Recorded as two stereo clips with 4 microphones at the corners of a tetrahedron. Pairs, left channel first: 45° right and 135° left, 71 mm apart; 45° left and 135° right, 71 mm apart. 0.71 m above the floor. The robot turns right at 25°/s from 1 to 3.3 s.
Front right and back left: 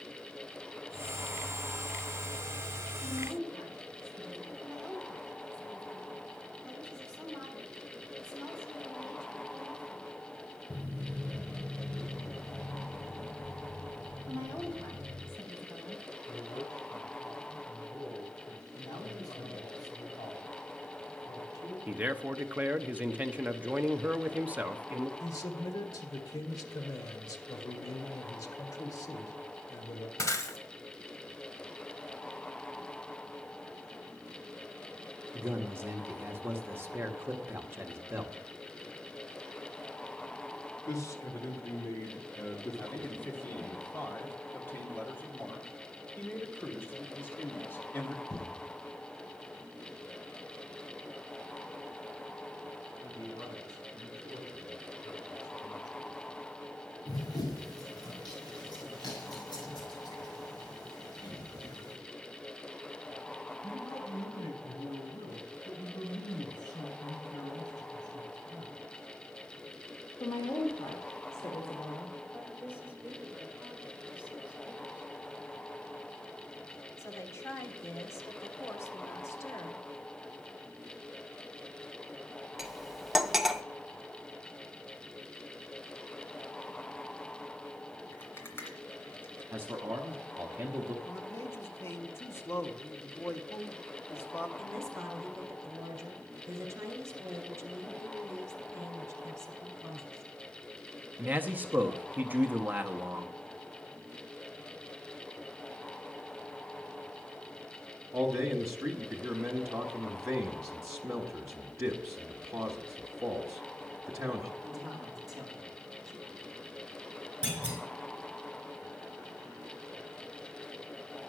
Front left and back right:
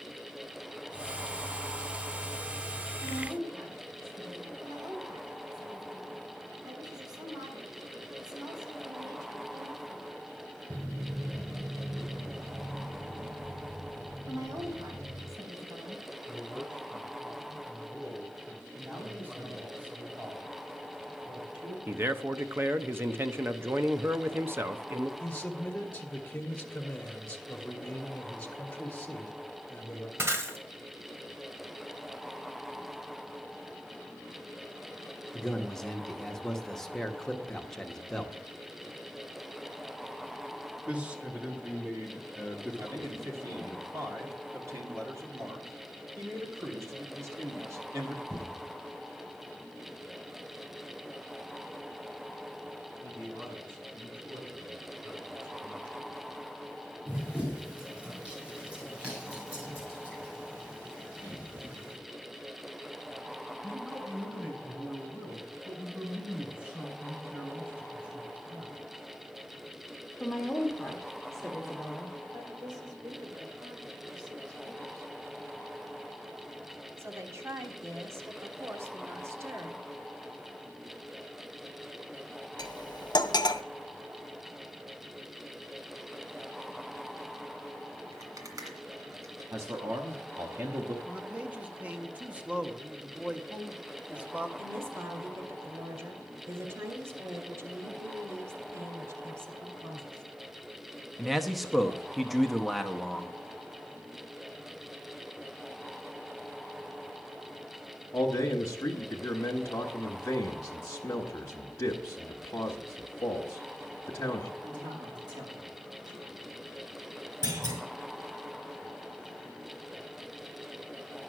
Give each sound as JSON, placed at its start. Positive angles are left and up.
{"t": 3.0, "sound": "a woman speaking", "azimuth_deg": -90, "distance_m": 6.0}
{"t": 4.6, "sound": "a woman speaking", "azimuth_deg": -125, "distance_m": 3.0}
{"t": 10.7, "sound": "footsteps", "azimuth_deg": -110, "distance_m": 1.4}
{"t": 14.3, "sound": "a woman speaking", "azimuth_deg": -100, "distance_m": 3.5}
{"t": 16.3, "sound": "a man speaking", "azimuth_deg": -65, "distance_m": 5.5}
{"t": 18.9, "sound": "a man speaking", "azimuth_deg": -70, "distance_m": 4.0}
{"t": 21.9, "sound": "a man speaking", "azimuth_deg": -170, "distance_m": 0.6}
{"t": 25.2, "sound": "a man speaking", "azimuth_deg": -25, "distance_m": 1.4}
{"t": 30.2, "sound": "breaking glass", "azimuth_deg": -85, "distance_m": 1.3}
{"t": 35.3, "sound": "a man speaking", "azimuth_deg": 125, "distance_m": 1.0}
{"t": 40.9, "sound": "a man speaking", "azimuth_deg": -65, "distance_m": 1.7}
{"t": 42.8, "sound": "a man speaking", "azimuth_deg": -100, "distance_m": 2.0}
{"t": 48.3, "sound": "an explosion", "azimuth_deg": -65, "distance_m": 6.0}
{"t": 53.0, "sound": "a man speaking", "azimuth_deg": -75, "distance_m": 7.5}
{"t": 57.1, "sound": "running footsteps", "azimuth_deg": -55, "distance_m": 5.0}
{"t": 63.6, "sound": "a man speaking", "azimuth_deg": -65, "distance_m": 7.5}
{"t": 70.2, "sound": "a woman speaking", "azimuth_deg": -40, "distance_m": 1.6}
{"t": 72.3, "sound": "a woman speaking", "azimuth_deg": -155, "distance_m": 2.0}
{"t": 77.0, "sound": "a woman speaking", "azimuth_deg": -90, "distance_m": 1.4}
{"t": 82.6, "sound": "cutlery clinking", "azimuth_deg": 50, "distance_m": 0.5}
{"t": 88.1, "sound": "a rattle", "azimuth_deg": -105, "distance_m": 2.0}
{"t": 89.5, "sound": "a man speaking", "azimuth_deg": -175, "distance_m": 0.9}
{"t": 91.0, "sound": "a man speaking", "azimuth_deg": -75, "distance_m": 0.9}
{"t": 94.6, "sound": "a woman speaking", "azimuth_deg": -175, "distance_m": 2.5}
{"t": 101.2, "sound": "a man speaking", "azimuth_deg": 140, "distance_m": 0.7}
{"t": 108.1, "sound": "a man speaking", "azimuth_deg": 85, "distance_m": 1.1}
{"t": 114.6, "sound": "a man speaking", "azimuth_deg": -140, "distance_m": 4.5}
{"t": 117.4, "sound": "a clunk", "azimuth_deg": -150, "distance_m": 4.5}